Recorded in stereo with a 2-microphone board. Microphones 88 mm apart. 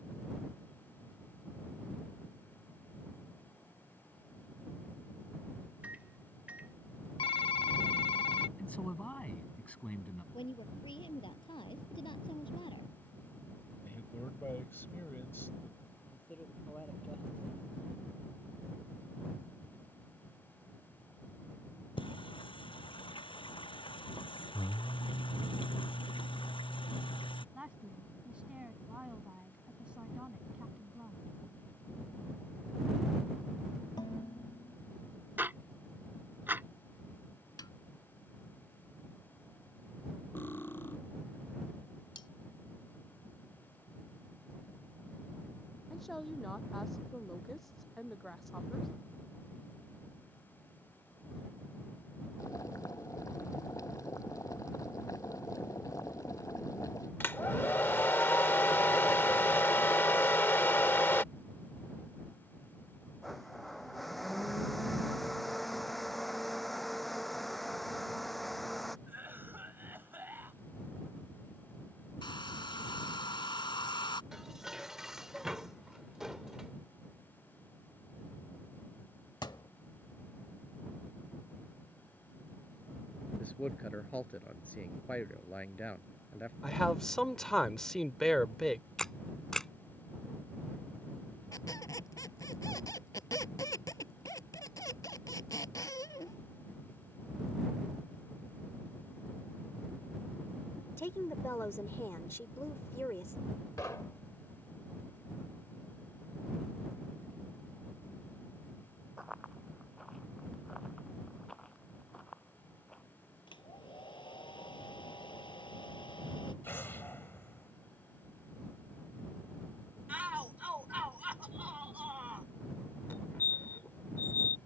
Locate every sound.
5.8 s a microwave: 15° right (ahead or behind)
7.2 s typing on a keyboard: 80° left
8.6 s a man speaking: 15° left (ahead or behind)
10.3 s a woman speaking: 70° left (ahead or behind)
13.8 s a man speaking: 25° left (ahead or behind)
16.0 s a man speaking: 15° left (ahead or behind)
22.0 s singing: 80° left
27.6 s a woman speaking: 15° right (ahead or behind)
34.0 s dishes clattering: 55° left (ahead or behind)
35.4 s ticking: 25° right (ahead or behind)
37.6 s a snare drum: 50° left (ahead or behind)
40.4 s cutlery clinking: 25° left (ahead or behind)
42.1 s cutlery clinking: 60° left (ahead or behind)
45.9 s a woman speaking: centre (ahead or behind)
52.4 s boiling: 40° left (ahead or behind)
57.2 s a hair dryer: 25° left (ahead or behind)
63.2 s a blender: centre (ahead or behind)
69.1 s a cough: 25° right (ahead or behind)
72.2 s a hair dryer: 65° left (ahead or behind)
74.3 s dishes clattering: 5° right (ahead or behind)
79.4 s a thud: 55° left (ahead or behind)
83.4 s a man speaking: 15° left (ahead or behind)
86.6 s a man speaking: 5° left (ahead or behind)
89.0 s a camera shutter: 5° left (ahead or behind)
91.5 s a squeak: 40° left (ahead or behind)
101.0 s a woman speaking: 25° left (ahead or behind)
103.8 s knocking: 35° left (ahead or behind)
109.2 s running footsteps: 10° right (ahead or behind); by 113.0 s 10° left (ahead or behind)
113.5 s a hair dryer: 70° left (ahead or behind)
116.6 s an explosion: 25° left (ahead or behind)
120.1 s a shout: 20° right (ahead or behind)
123.1 s a fire alarm: 25° left (ahead or behind)